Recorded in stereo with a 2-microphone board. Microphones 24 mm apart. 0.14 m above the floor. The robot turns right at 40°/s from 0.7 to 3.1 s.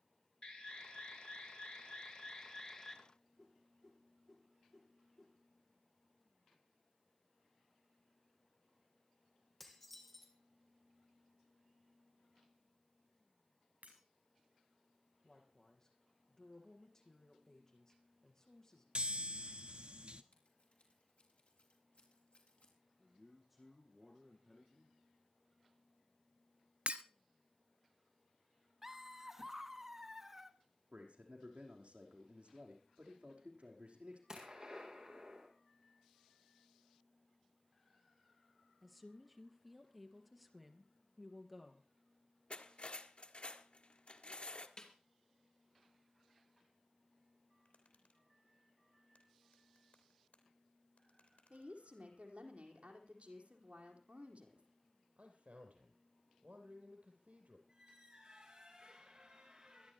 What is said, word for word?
Likewise, durable material agents and sources are you too, Warner and Pennington? Briggs had never been on a cycle in his life, but he felt Hoopdriver's inexperience. As soon as you feel able to swim, we will go. They used to make their lemonade out of the juice of wild oranges. I found him, wandering in the cathedral.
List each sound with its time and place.
0.4 s an alarm: 55° left, 3 m; by 3.0 s 145° left, 3 m
3.4 s a whoosh: 15° left (ahead or behind), 9.5 m
9.6 s dishes clattering: 10° left (ahead or behind), 3 m
13.8 s breaking glass: 75° right (ahead or behind), 5 m
15.2 s a woman speaking: 30° left (ahead or behind), 5.5 m
18.9 s a chime: 50° right (ahead or behind), 1.2 m
20.3 s scissors: 70° left (ahead or behind), 4.5 m
23.0 s a man speaking: 5° left (ahead or behind), 5 m
26.9 s breaking glass: 55° right (ahead or behind), 0.9 m
28.8 s laughter: 15° right (ahead or behind), 1.1 m
30.9 s a man speaking: 50° right (ahead or behind), 5.5 m
34.3 s a gunshot: 25° right (ahead or behind), 6 m
38.8 s a woman speaking: 5° left (ahead or behind), 3 m
42.5 s cutlery clinking: 55° left (ahead or behind), 1.6 m
44.8 s a snare drum: 40° left (ahead or behind), 3 m
47.6 s tapping: 75° left (ahead or behind), 3 m
51.5 s a woman speaking: 55° right (ahead or behind), 4.5 m
55.2 s a man speaking: 65° right (ahead or behind), 3.5 m
57.7 s a squeak: 30° right (ahead or behind), 4 m